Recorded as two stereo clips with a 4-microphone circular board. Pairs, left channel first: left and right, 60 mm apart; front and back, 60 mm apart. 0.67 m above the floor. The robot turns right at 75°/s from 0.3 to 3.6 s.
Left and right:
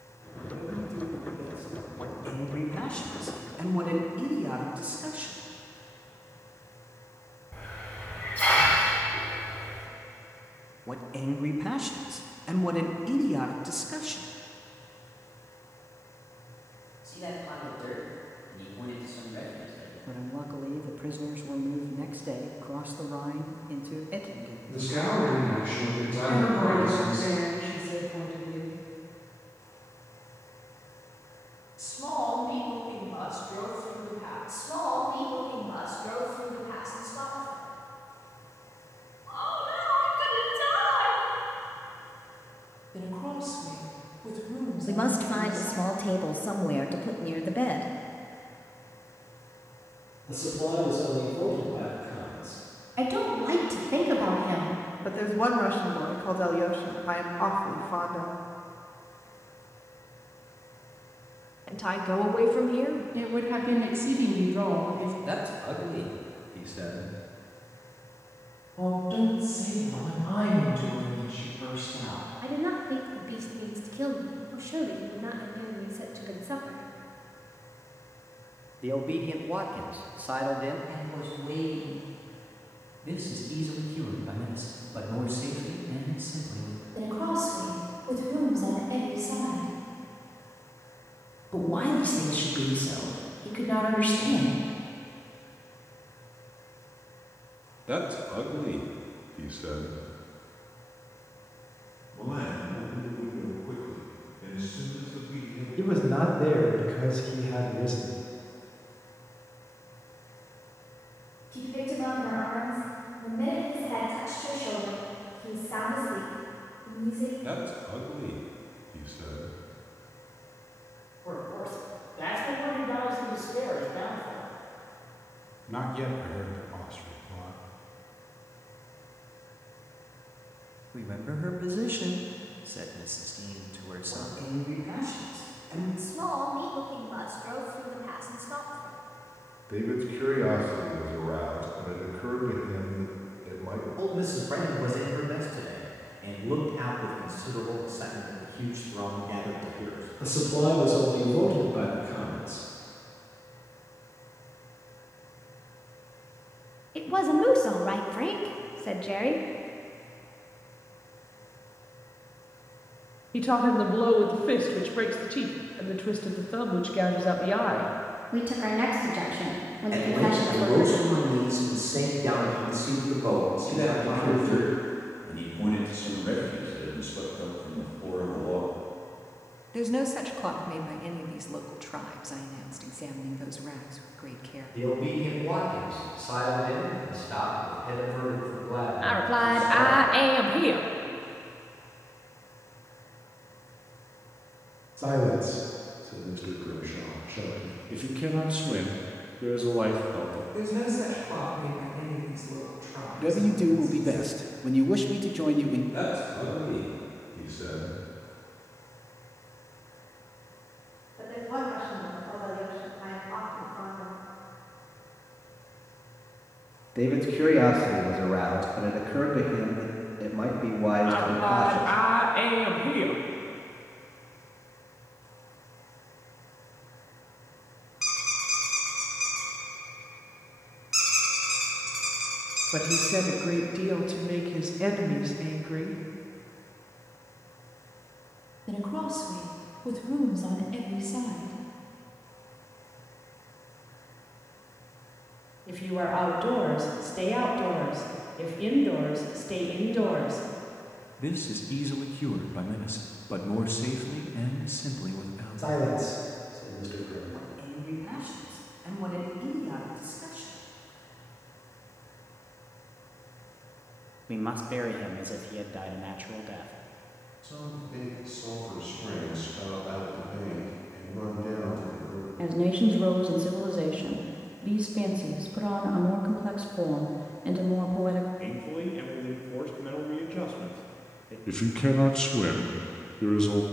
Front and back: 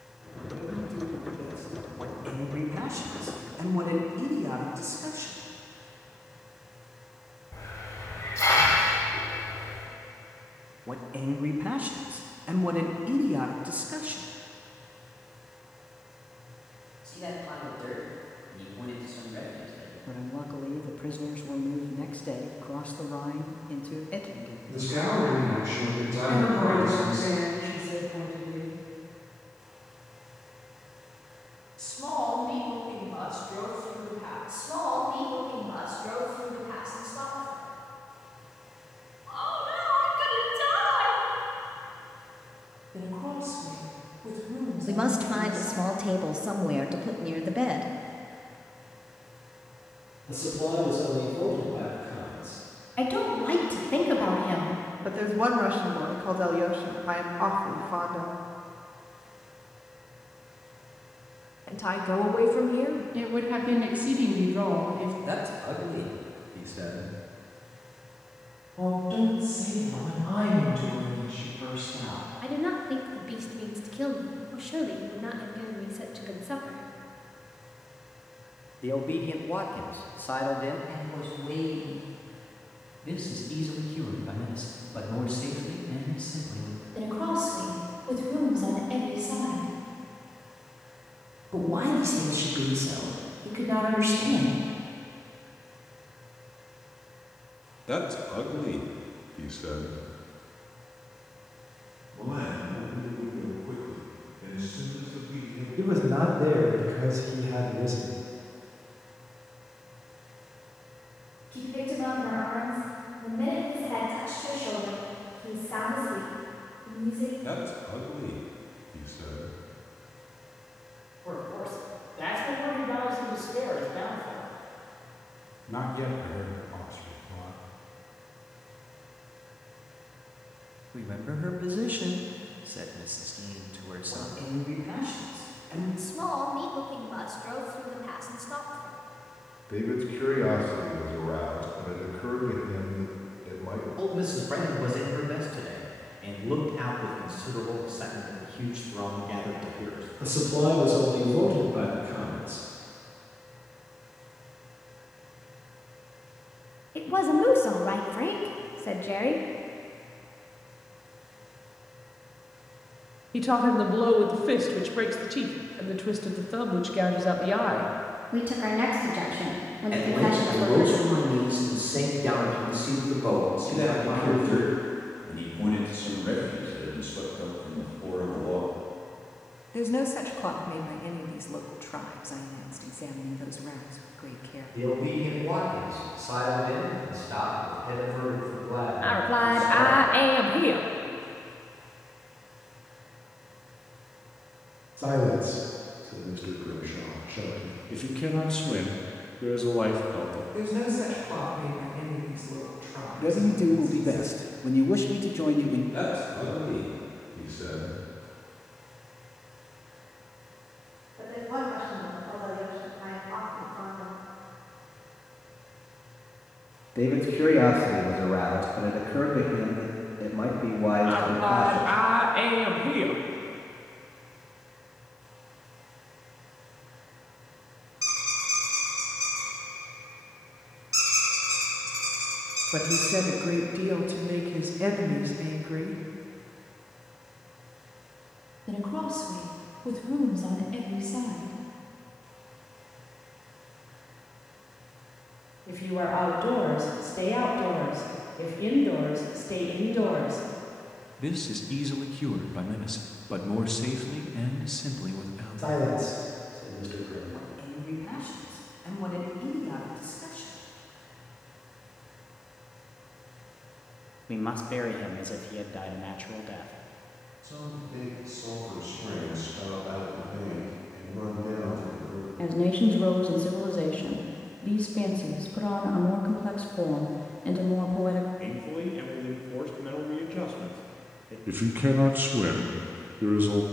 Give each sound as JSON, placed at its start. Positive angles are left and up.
{"t": 0.5, "sound": "a man speaking", "azimuth_deg": -115, "distance_m": 1.3}
{"t": 2.0, "sound": "a man speaking", "azimuth_deg": 85, "distance_m": 1.0}
{"t": 7.5, "sound": "a hiss", "azimuth_deg": 35, "distance_m": 1.1}
{"t": 10.9, "sound": "a man speaking", "azimuth_deg": -170, "distance_m": 0.6}
{"t": 17.0, "sound": "a man speaking", "azimuth_deg": 75, "distance_m": 2.5}
{"t": 20.1, "sound": "a man speaking", "azimuth_deg": -50, "distance_m": 0.6}
{"t": 24.7, "sound": "a man speaking", "azimuth_deg": 155, "distance_m": 2.5}
{"t": 26.2, "sound": "a woman speaking", "azimuth_deg": 45, "distance_m": 2.0}
{"t": 31.8, "sound": "a woman speaking", "azimuth_deg": 80, "distance_m": 1.8}
{"t": 34.5, "sound": "a woman speaking", "azimuth_deg": 110, "distance_m": 2.5}
{"t": 39.3, "sound": "a woman speaking", "azimuth_deg": 95, "distance_m": 1.6}
{"t": 42.9, "sound": "a woman speaking", "azimuth_deg": 180, "distance_m": 1.6}
{"t": 44.9, "sound": "a woman speaking", "azimuth_deg": 120, "distance_m": 0.6}
{"t": 50.3, "sound": "a man speaking", "azimuth_deg": 50, "distance_m": 2.5}
{"t": 53.0, "sound": "a woman speaking", "azimuth_deg": -60, "distance_m": 1.0}
{"t": 55.0, "sound": "a woman speaking", "azimuth_deg": 130, "distance_m": 0.7}
{"t": 61.7, "sound": "a woman speaking", "azimuth_deg": 20, "distance_m": 0.7}
{"t": 63.1, "sound": "a woman speaking", "azimuth_deg": -120, "distance_m": 0.8}
{"t": 65.2, "sound": "a man speaking", "azimuth_deg": -150, "distance_m": 1.0}
{"t": 68.8, "sound": "a woman speaking", "azimuth_deg": 75, "distance_m": 1.5}
{"t": 72.4, "sound": "a woman speaking", "azimuth_deg": -95, "distance_m": 0.8}
{"t": 78.8, "sound": "a man speaking", "azimuth_deg": -40, "distance_m": 0.6}
{"t": 80.9, "sound": "a woman speaking", "azimuth_deg": -60, "distance_m": 1.4}
{"t": 83.0, "sound": "a man speaking", "azimuth_deg": -60, "distance_m": 1.3}
{"t": 87.0, "sound": "a woman speaking", "azimuth_deg": -105, "distance_m": 2.0}
{"t": 91.5, "sound": "a man speaking", "azimuth_deg": 150, "distance_m": 1.1}
{"t": 97.9, "sound": "a man speaking", "azimuth_deg": -65, "distance_m": 0.7}
{"t": 102.1, "sound": "a man speaking", "azimuth_deg": 145, "distance_m": 1.3}
{"t": 105.8, "sound": "a man speaking", "azimuth_deg": 160, "distance_m": 1.3}
{"t": 111.5, "sound": "a woman speaking", "azimuth_deg": 60, "distance_m": 1.8}
{"t": 117.4, "sound": "a man speaking", "azimuth_deg": -35, "distance_m": 1.0}
{"t": 121.2, "sound": "a man speaking", "azimuth_deg": 85, "distance_m": 2.0}
{"t": 125.7, "sound": "a man speaking", "azimuth_deg": 15, "distance_m": 1.0}
{"t": 130.9, "sound": "a man speaking", "azimuth_deg": -130, "distance_m": 0.6}
{"t": 134.1, "sound": "a man speaking", "azimuth_deg": -115, "distance_m": 2.0}
{"t": 136.0, "sound": "a woman speaking", "azimuth_deg": -80, "distance_m": 1.0}
{"t": 139.7, "sound": "a man speaking", "azimuth_deg": -55, "distance_m": 1.0}
{"t": 144.0, "sound": "a man speaking", "azimuth_deg": -110, "distance_m": 1.5}
{"t": 150.2, "sound": "a man speaking", "azimuth_deg": 130, "distance_m": 1.8}
{"t": 156.9, "sound": "a woman speaking", "azimuth_deg": 20, "distance_m": 0.6}
{"t": 163.3, "sound": "a woman speaking", "azimuth_deg": 95, "distance_m": 0.6}
{"t": 168.3, "sound": "a woman speaking", "azimuth_deg": -135, "distance_m": 0.7}
{"t": 169.9, "sound": "a man speaking", "azimuth_deg": -120, "distance_m": 1.8}
{"t": 173.6, "sound": "a man speaking", "azimuth_deg": 55, "distance_m": 2.5}
{"t": 179.7, "sound": "a woman speaking", "azimuth_deg": -10, "distance_m": 0.6}
{"t": 184.7, "sound": "a man speaking", "azimuth_deg": 165, "distance_m": 2.5}
{"t": 189.0, "sound": "a woman speaking", "azimuth_deg": 10, "distance_m": 0.6}
{"t": 195.0, "sound": "a man speaking", "azimuth_deg": -130, "distance_m": 1.4}
{"t": 197.9, "sound": "a man speaking", "azimuth_deg": -55, "distance_m": 0.8}
{"t": 200.5, "sound": "a woman speaking", "azimuth_deg": -125, "distance_m": 2.0}
{"t": 203.2, "sound": "a man speaking", "azimuth_deg": 5, "distance_m": 0.6}
{"t": 205.9, "sound": "a man speaking", "azimuth_deg": 65, "distance_m": 1.8}
{"t": 211.2, "sound": "a woman speaking", "azimuth_deg": 140, "distance_m": 2.5}
{"t": 216.9, "sound": "a man speaking", "azimuth_deg": 5, "distance_m": 0.7}
{"t": 221.0, "sound": "a woman speaking", "azimuth_deg": 120, "distance_m": 0.7}
{"t": 228.0, "sound": "a squeak", "azimuth_deg": -175, "distance_m": 1.0}
{"t": 232.7, "sound": "a woman speaking", "azimuth_deg": -155, "distance_m": 0.8}
{"t": 238.7, "sound": "a woman speaking", "azimuth_deg": 35, "distance_m": 1.0}
{"t": 245.7, "sound": "a woman speaking", "azimuth_deg": 15, "distance_m": 1.1}
{"t": 251.2, "sound": "a man speaking", "azimuth_deg": 80, "distance_m": 0.6}
{"t": 255.6, "sound": "a man speaking", "azimuth_deg": 70, "distance_m": 2.0}
{"t": 257.3, "sound": "a man speaking", "azimuth_deg": -45, "distance_m": 1.3}
{"t": 264.3, "sound": "a man speaking", "azimuth_deg": -50, "distance_m": 0.5}
{"t": 267.4, "sound": "a man speaking", "azimuth_deg": 170, "distance_m": 2.5}
{"t": 272.4, "sound": "a woman speaking", "azimuth_deg": -45, "distance_m": 0.6}
{"t": 278.4, "sound": "a man speaking", "azimuth_deg": 50, "distance_m": 0.8}
{"t": 281.5, "sound": "a man speaking", "azimuth_deg": 160, "distance_m": 0.5}